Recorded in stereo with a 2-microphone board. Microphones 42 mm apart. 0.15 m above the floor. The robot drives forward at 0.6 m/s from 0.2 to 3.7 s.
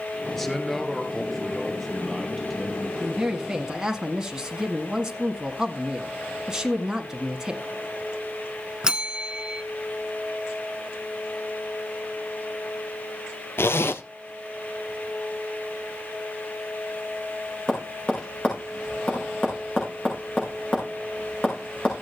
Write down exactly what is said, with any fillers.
Send out our poultry dog from nine to ten. Being very faint, I asked my mistress to give me one spoonful of the meal, but she would not give me a tip.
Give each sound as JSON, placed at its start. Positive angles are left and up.
{"t": 0.2, "sound": "a man speaking", "side_deg": 10, "distance_m": 1.9}
{"t": 3.0, "sound": "a man speaking", "side_deg": -10, "distance_m": 1.7}
{"t": 8.8, "sound": "a bell", "side_deg": -20, "distance_m": 0.7}
{"t": 13.6, "sound": "a zipper", "side_deg": 75, "distance_m": 0.7}
{"t": 17.7, "sound": "tapping", "side_deg": 25, "distance_m": 5.5}